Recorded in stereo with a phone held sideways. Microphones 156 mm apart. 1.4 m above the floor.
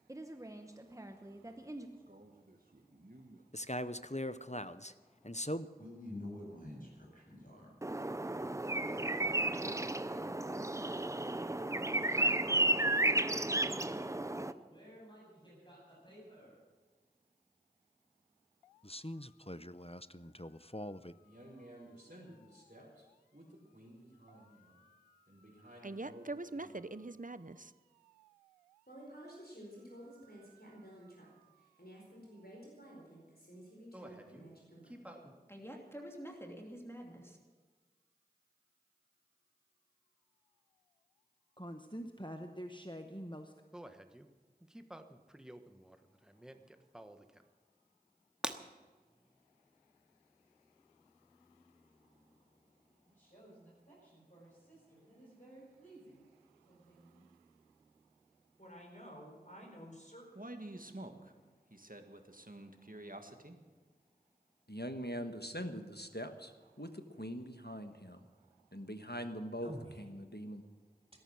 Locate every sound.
0.1 s a woman speaking: 20° right (ahead or behind), 0.9 m
2.0 s a man speaking: 60° right (ahead or behind), 1.7 m
3.5 s a man speaking: 45° left (ahead or behind), 0.7 m
5.8 s a man speaking: 55° left (ahead or behind), 8 m
7.8 s a bird: 20° right (ahead or behind), 0.6 m
14.6 s a man speaking: 30° left (ahead or behind), 8 m
18.8 s a man speaking: 35° left (ahead or behind), 0.6 m
21.2 s a man speaking: 60° right (ahead or behind), 5 m
25.8 s a woman speaking: 55° right (ahead or behind), 0.7 m
28.9 s a woman speaking: 70° left (ahead or behind), 4.5 m
33.9 s a man speaking: 10° right (ahead or behind), 3 m
35.5 s a woman speaking: 15° left (ahead or behind), 3 m
41.6 s a woman speaking: 30° left (ahead or behind), 0.8 m
43.7 s a man speaking: 5° right (ahead or behind), 1.2 m
48.4 s breaking glass: 5° right (ahead or behind), 1.0 m
53.1 s a woman speaking: 45° left (ahead or behind), 6 m
58.6 s a woman speaking: 45° left (ahead or behind), 4.5 m
60.4 s a man speaking: 55° right (ahead or behind), 1.7 m
64.7 s a man speaking: 75° left (ahead or behind), 1.3 m
69.6 s a man speaking: 35° right (ahead or behind), 4.5 m